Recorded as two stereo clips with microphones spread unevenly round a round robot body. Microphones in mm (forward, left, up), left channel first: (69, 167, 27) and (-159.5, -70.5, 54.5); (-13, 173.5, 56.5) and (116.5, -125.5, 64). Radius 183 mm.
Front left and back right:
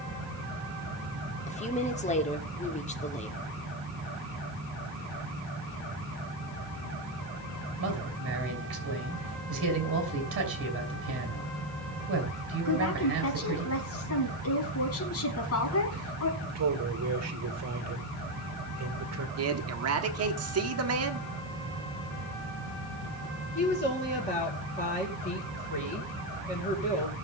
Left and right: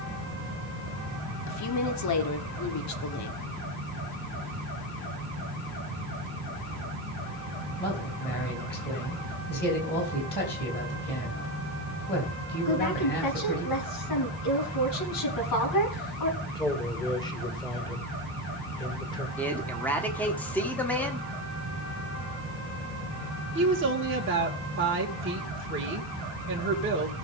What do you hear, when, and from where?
1.5 s a woman speaking: 105° left, 1.7 m
7.8 s a man speaking: 175° left, 4.5 m
12.7 s a woman speaking: 90° left, 4.5 m
16.4 s a man speaking: 170° right, 2.5 m
19.4 s a man speaking: 165° right, 1.8 m
23.6 s a woman speaking: 20° right, 2.5 m